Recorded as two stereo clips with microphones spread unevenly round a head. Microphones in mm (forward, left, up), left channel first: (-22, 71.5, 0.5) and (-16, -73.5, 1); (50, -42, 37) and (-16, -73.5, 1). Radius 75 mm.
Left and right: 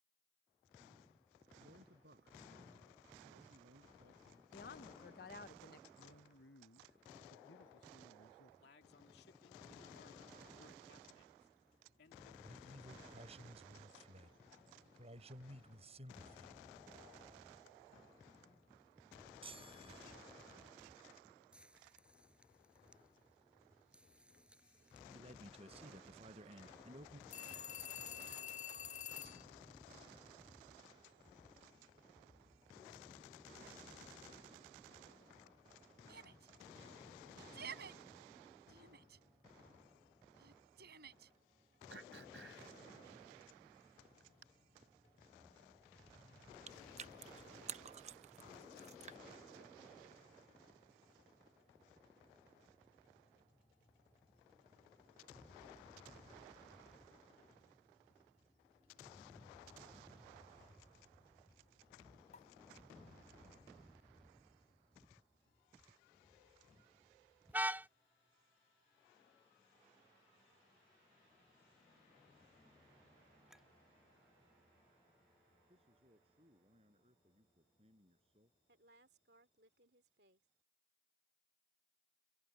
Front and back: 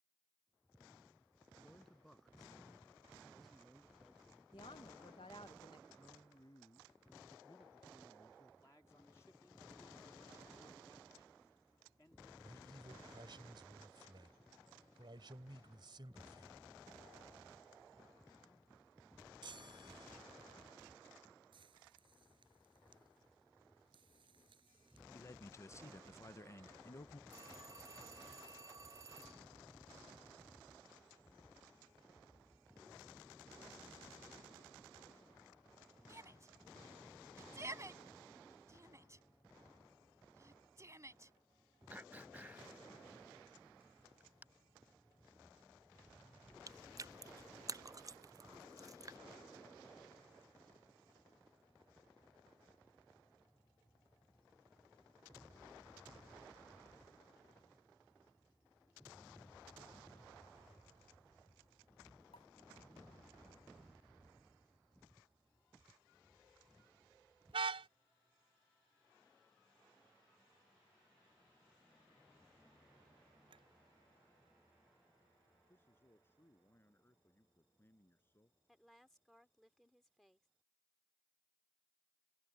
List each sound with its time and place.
1.6 s a man speaking: 60° right; by 4.4 s 65° right
4.5 s a woman speaking: 80° left
6.0 s a man speaking: 90° left
8.6 s a man speaking: 100° left
12.4 s a man speaking: 135° right
19.4 s a chime: 140° right
21.5 s frying: 170° right
25.1 s a man speaking: 40° right
27.3 s a phone ringing: 130° left
36.1 s a shout: 105° right
41.9 s throat clearing: 85° right
46.7 s chewing: 130° right
62.3 s a pop: 45° left
67.5 s a car horn: 165° right
73.5 s a clink: 175° right
75.5 s a man speaking: 30° right
78.7 s a woman speaking: 60° right